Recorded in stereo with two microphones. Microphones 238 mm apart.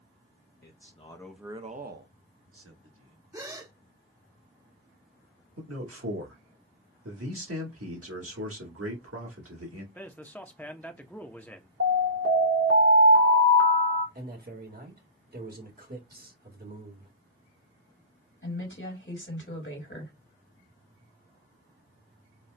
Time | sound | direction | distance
0.6 | a man speaking | 40° left (ahead or behind) | 0.8 m
3.3 | a gasp | 15° right (ahead or behind) | 0.7 m
5.6 | a man speaking | 70° right (ahead or behind) | 1.5 m
9.9 | a man speaking | 5° left (ahead or behind) | 0.6 m
11.8 | an alarm | 70° right (ahead or behind) | 2 m
14.2 | a man speaking | 40° right (ahead or behind) | 1.3 m
18.4 | a woman speaking | 55° left (ahead or behind) | 1.6 m